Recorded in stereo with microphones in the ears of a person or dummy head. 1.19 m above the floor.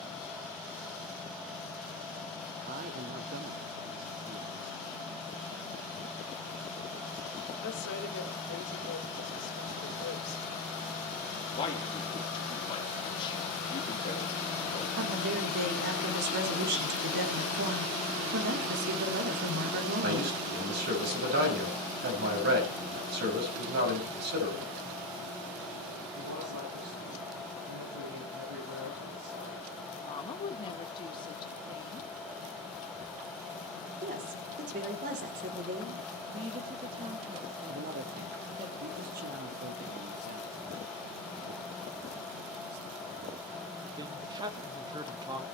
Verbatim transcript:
I am not done. That's citing a principle of existence. Why you On the very day after this resolution to the definite form, Clement received a letter from Margaret Lowe. I used to be in the service of the daimyo, and my rank in service was not inconsiderable. Mama would never do such a thing. Yes, it's very pleasant, said Levine. Read it to the town clerk. Another thing, that this child opened an example. In chapter thirty-five,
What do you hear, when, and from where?
2.7 s a man speaking: 40° right (ahead or behind), 0.9 m
7.6 s a woman speaking: 75° left (ahead or behind), 2.5 m
11.5 s a man speaking: 35° left (ahead or behind), 3.5 m
15.0 s a woman speaking: 55° right (ahead or behind), 3 m
20.0 s a man speaking: 55° right (ahead or behind), 7 m
26.1 s a man speaking: 80° right, 10 m
29.9 s a woman speaking: 35° left (ahead or behind), 1.4 m
34.0 s a woman speaking: 40° right (ahead or behind), 3.5 m
36.3 s a woman speaking: 25° right (ahead or behind), 1.8 m
37.7 s a man speaking: 50° right (ahead or behind), 1.9 m
44.0 s a man speaking: 20° right (ahead or behind), 1.5 m